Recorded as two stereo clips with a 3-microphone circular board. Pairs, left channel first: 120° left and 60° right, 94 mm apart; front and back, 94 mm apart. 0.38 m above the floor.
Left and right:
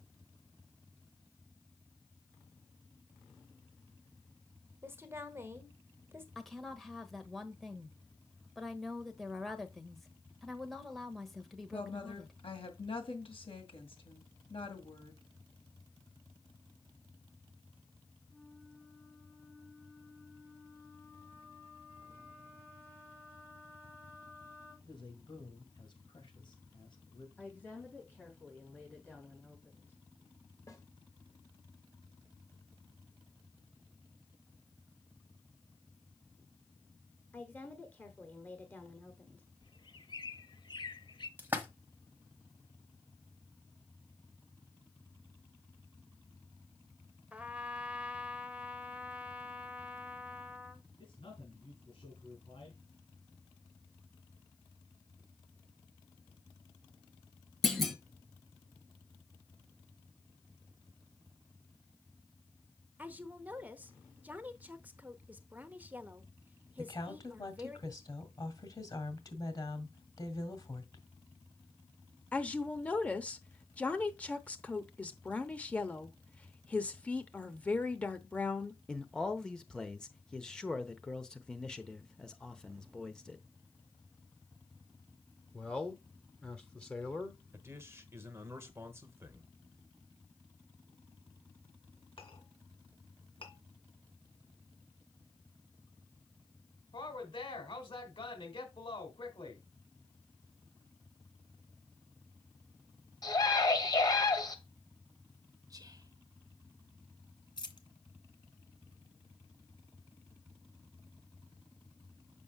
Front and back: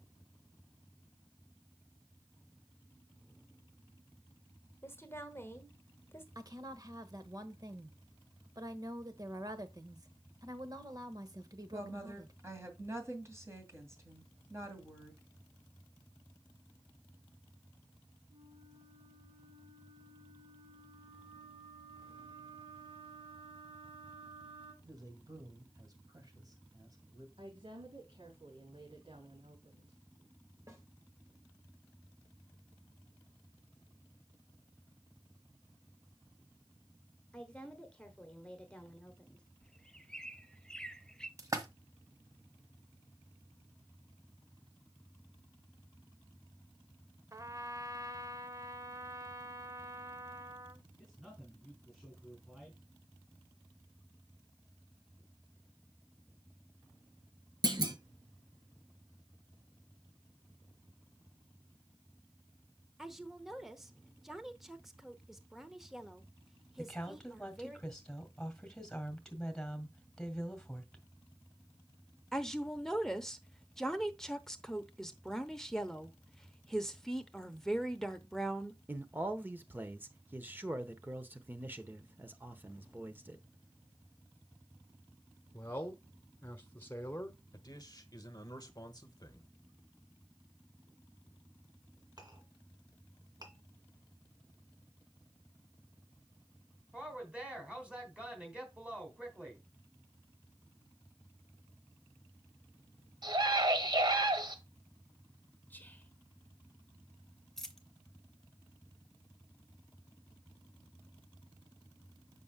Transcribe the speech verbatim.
Mister Dalmain, this... I cannot have that one thing, but I know that there are other things, and I will not allow myself to be broken hearted. Well, Mother, I have nothing to say against him. Not a word. It is a boon as precious as living. I examined it carefully and laid it down unopened. I examined it carefully and laid it down unopened. It's nothing, the youthful chauffeur replied. As you will notice, Johnny Chuck's coat is brownish yellow. His the Count of Monte Cristo offered his arm to Madame de Villefort. As you will notice, Johnny Chuck's coat is brownish yellow. His feet are very dark brown. In all these plays, he is sure that girls took the initiative as often as boys did. Well, asked the sailor. A dish is an unresponsive thing. Forward there! How's that gun? And get below, quickly! Yes!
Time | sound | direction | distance
4.8 | a woman speaking | 30° right | 1.3 m
6.3 | a woman speaking | 150° right | 1.1 m
11.7 | a woman speaking | 120° left | 2 m
18.3 | a flute | 170° right | 3 m
24.8 | a man speaking | 140° left | 2.5 m
27.4 | a woman speaking | 170° right | 3.5 m
30.7 | a snare drum | 145° left | 1.6 m
37.3 | a woman speaking | 70° left | 1.2 m
39.6 | a bird | 80° left | 0.5 m
41.4 | a splash | 130° right | 1.3 m
47.3 | a trumpet | 135° right | 0.7 m
51.0 | a man speaking | 95° left | 3.5 m
57.6 | a clunk | 155° right | 1.2 m
63.0 | a woman speaking | 95° right | 0.8 m
66.8 | a woman speaking | 80° left | 1.8 m
72.3 | a woman speaking | 75° left | 0.8 m
78.9 | a man speaking | 170° right | 0.9 m
85.5 | a man speaking | 50° left | 1.0 m
87.5 | a man speaking | 10° right | 1.0 m
92.2 | a clink | 140° left | 2 m
96.9 | a woman speaking | 105° left | 2.5 m
103.2 | a scream | 155° left | 1.8 m
105.7 | whispering | 60° right | 1.0 m
107.6 | a dropped coin | 85° left | 0.9 m